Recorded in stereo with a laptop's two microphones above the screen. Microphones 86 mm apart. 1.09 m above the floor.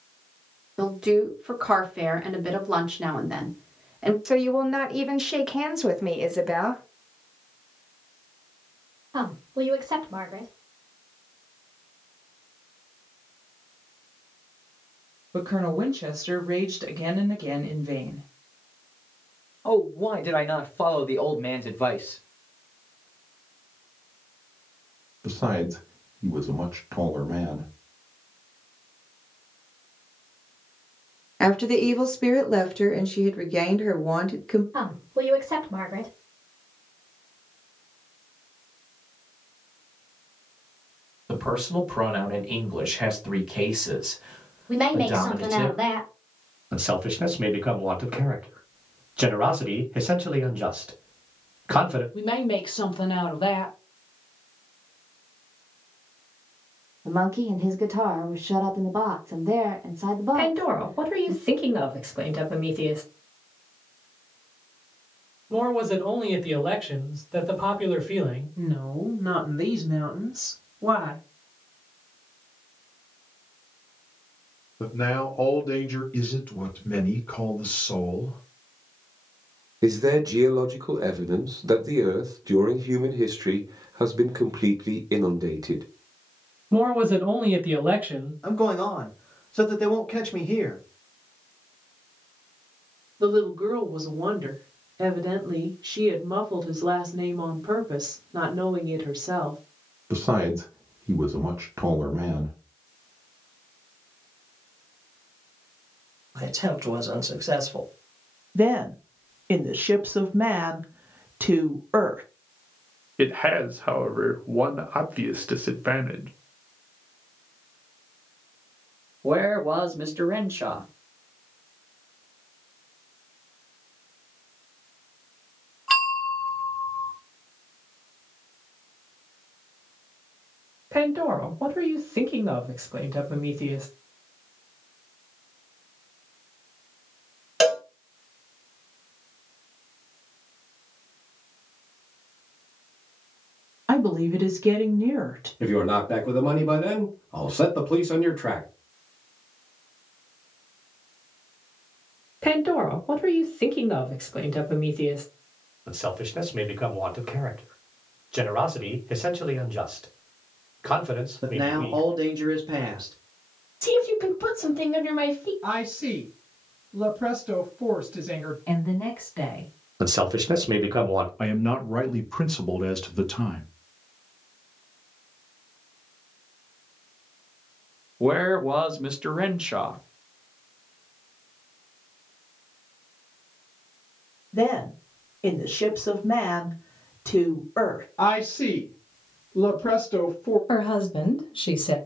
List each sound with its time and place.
0.8 s a woman speaking: 10° right (ahead or behind), 1.2 m
4.2 s a woman speaking: 5° right (ahead or behind), 0.7 m
9.1 s a woman speaking: 55° right (ahead or behind), 1.0 m
15.3 s a woman speaking: 50° right (ahead or behind), 0.7 m
19.6 s a man speaking: 25° left (ahead or behind), 0.9 m
25.2 s a man speaking: 35° right (ahead or behind), 1.2 m
31.4 s a woman speaking: 10° left (ahead or behind), 0.9 m
34.7 s a woman speaking: 40° right (ahead or behind), 1.0 m
41.3 s a man speaking: 10° right (ahead or behind), 1.7 m
44.7 s a woman speaking: 10° right (ahead or behind), 1.6 m
46.7 s a man speaking: 10° right (ahead or behind), 1.7 m
52.1 s a woman speaking: 75° left (ahead or behind), 0.7 m
57.0 s a woman speaking: 30° right (ahead or behind), 1.3 m
60.3 s a woman speaking: 25° right (ahead or behind), 1.3 m
65.5 s a man speaking: 5° right (ahead or behind), 1.4 m
68.6 s a woman speaking: 45° right (ahead or behind), 1.1 m
74.8 s a man speaking: 40° left (ahead or behind), 0.7 m
76.1 s a man speaking: 20° left (ahead or behind), 1.3 m
79.8 s a man speaking: 45° right (ahead or behind), 0.5 m
86.7 s a man speaking: 20° right (ahead or behind), 0.6 m
88.4 s a man speaking: 10° left (ahead or behind), 1.4 m
93.2 s a woman speaking: 50° right (ahead or behind), 0.8 m
100.1 s a man speaking: 35° right (ahead or behind), 0.5 m
106.3 s a man speaking: 40° right (ahead or behind), 1.0 m
108.5 s a woman speaking: 25° right (ahead or behind), 0.6 m
113.2 s a man speaking: 20° right (ahead or behind), 0.8 m
119.2 s a man speaking: 30° right (ahead or behind), 0.6 m
125.9 s a bell: centre (ahead or behind), 1.5 m
130.9 s a woman speaking: 30° right (ahead or behind), 1.2 m
137.6 s a cowbell: 5° right (ahead or behind), 1.0 m
143.9 s a woman speaking: 35° right (ahead or behind), 1.3 m
145.6 s a man speaking: 10° left (ahead or behind), 1.1 m
152.4 s a woman speaking: 10° left (ahead or behind), 1.4 m
155.9 s a man speaking: 10° right (ahead or behind), 1.3 m
161.4 s a man speaking: 55° right (ahead or behind), 0.6 m
163.8 s a woman speaking: 35° left (ahead or behind), 1.5 m
165.6 s a woman speaking: 20° right (ahead or behind), 1.7 m
168.7 s a woman speaking: 20° left (ahead or behind), 1.6 m
170.0 s a man speaking: 50° right (ahead or behind), 0.5 m
171.4 s a man speaking: 5° left (ahead or behind), 0.7 m
178.2 s a man speaking: 10° right (ahead or behind), 0.6 m
184.5 s a woman speaking: 30° left (ahead or behind), 1.4 m
188.2 s a woman speaking: 35° left (ahead or behind), 1.1 m
190.7 s a woman speaking: 85° left, 0.7 m